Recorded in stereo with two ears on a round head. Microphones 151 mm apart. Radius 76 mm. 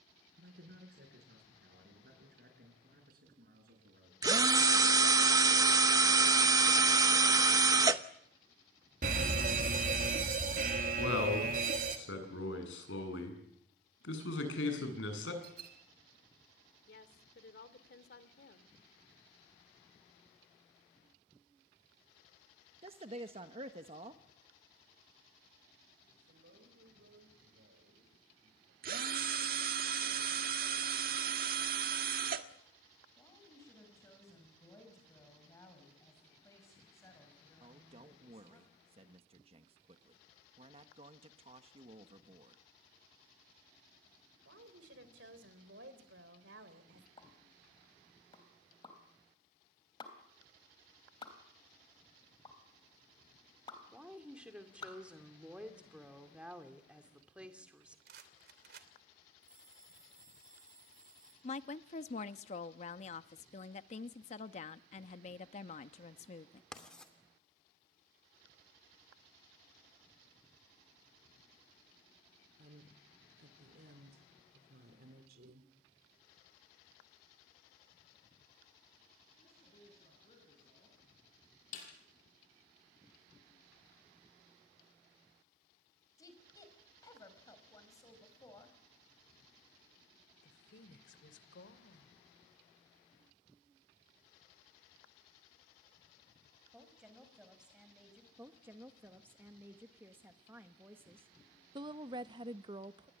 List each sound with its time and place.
0.4 s a man speaking: 65° right (ahead or behind), 9.5 m; by 4.1 s 55° right (ahead or behind), 9.5 m
4.2 s a drill: 20° right (ahead or behind), 1.0 m
9.0 s a fire alarm: 55° right (ahead or behind), 2.5 m
11.0 s a man speaking: 85° left, 7.5 m
15.4 s a bell: 60° right (ahead or behind), 3 m
16.9 s a woman speaking: 65° left (ahead or behind), 2 m
22.8 s a woman speaking: 35° right (ahead or behind), 1.1 m
26.1 s a man speaking: 80° right, 4.5 m
28.8 s a drill: 55° right (ahead or behind), 1.7 m
33.2 s a woman speaking: 20° left (ahead or behind), 6 m
37.6 s a man speaking: 35° right (ahead or behind), 1.2 m
44.5 s a woman speaking: 80° right, 3.5 m
47.2 s a pop: 30° left (ahead or behind), 3.5 m
53.9 s a woman speaking: 5° right (ahead or behind), 2.5 m
58.1 s a rattle: 65° right (ahead or behind), 3 m
59.4 s a bell: 10° right (ahead or behind), 8 m
61.4 s a woman speaking: 40° left (ahead or behind), 0.9 m
66.7 s writing: 5° left (ahead or behind), 2.5 m
72.6 s a woman speaking: 60° right (ahead or behind), 2.5 m
79.4 s a woman speaking: 35° left (ahead or behind), 7 m
81.7 s a snare drum: 50° left (ahead or behind), 6 m
86.2 s a woman speaking: 20° left (ahead or behind), 5 m
90.4 s a woman speaking: 75° left (ahead or behind), 2.5 m
96.7 s a woman speaking: 5° right (ahead or behind), 4.5 m
98.4 s a woman speaking: 15° right (ahead or behind), 1.2 m
101.8 s a woman speaking: 25° right (ahead or behind), 0.6 m